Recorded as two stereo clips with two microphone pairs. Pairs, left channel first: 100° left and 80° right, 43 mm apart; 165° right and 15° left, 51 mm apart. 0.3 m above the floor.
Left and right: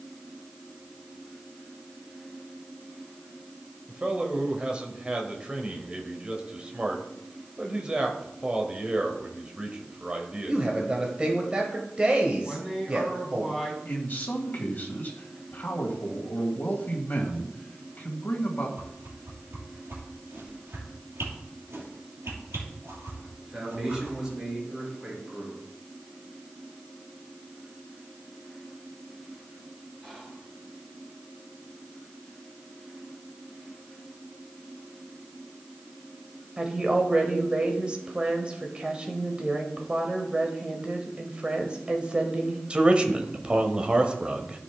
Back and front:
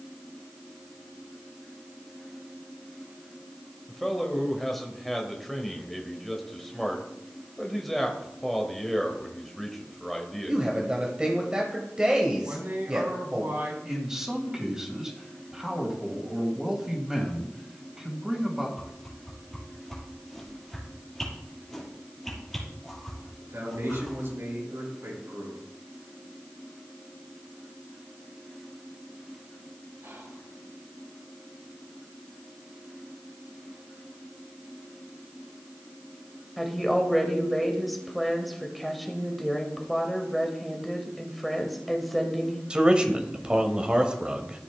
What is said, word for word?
A fellow who hasn't had the training may be just as smart, but he's apt to paw the air when he's reaching for ideas. You haven't done a thing with that for days. When they yeah. are applied, in some cases, powerful or wealthy men can bring about foundation was made earthquake-proof. Had he already laid his plans for catching the daring plotter red-handed in France and sending to Richmond upon the hearthrug?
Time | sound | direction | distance
3.9 | a man speaking | 85° right | 1.1 m
10.5 | a man speaking | 40° right | 1.3 m
12.4 | a man speaking | 5° left | 2.5 m
13.8 | a man speaking | 85° left | 1.9 m
18.8 | a whoosh | 85° right | 3 m
23.4 | a man speaking | 5° right | 5 m
30.0 | whispering | 15° left | 4 m
36.6 | a woman speaking | 80° right | 1.2 m
42.7 | a man speaking | 40° right | 1.0 m